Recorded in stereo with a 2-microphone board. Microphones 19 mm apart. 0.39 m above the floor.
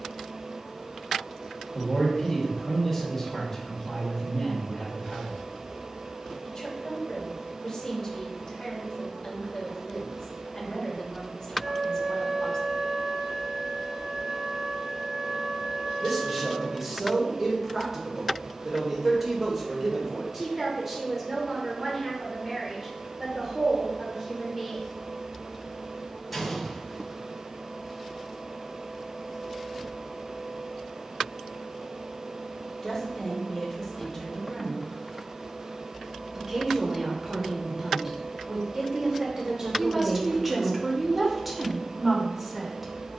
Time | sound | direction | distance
1.7 | a man speaking | 20° left (ahead or behind) | 1.4 m
6.5 | a woman speaking | 35° left (ahead or behind) | 1.5 m
11.6 | a flute | 15° right (ahead or behind) | 0.9 m
16.0 | a man speaking | 15° right (ahead or behind) | 1.3 m
20.3 | a woman speaking | 10° right (ahead or behind) | 0.9 m
26.3 | an explosion | centre (ahead or behind) | 1.7 m
32.8 | a woman speaking | 10° left (ahead or behind) | 0.9 m
36.4 | a woman speaking | 25° right (ahead or behind) | 0.9 m
39.8 | a woman speaking | 5° right (ahead or behind) | 0.8 m